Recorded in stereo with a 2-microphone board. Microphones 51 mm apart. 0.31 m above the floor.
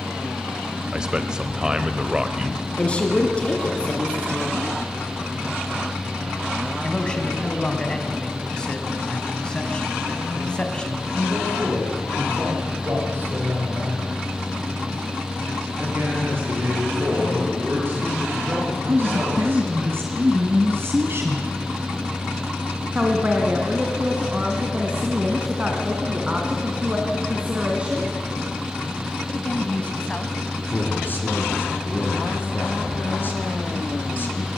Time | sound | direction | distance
0.9 | a man speaking | 15° right (ahead or behind) | 0.9 m
2.8 | a woman speaking | 20° left (ahead or behind) | 4 m
6.8 | a man speaking | 15° left (ahead or behind) | 3 m
11.1 | a man speaking | 45° right (ahead or behind) | 9.5 m
15.8 | a man speaking | 45° right (ahead or behind) | 6.5 m
18.9 | a man speaking | 50° right (ahead or behind) | 1.8 m
22.9 | a woman speaking | 20° right (ahead or behind) | 2.5 m
29.3 | a woman speaking | 25° left (ahead or behind) | 1.8 m
30.7 | a man speaking | 40° left (ahead or behind) | 4 m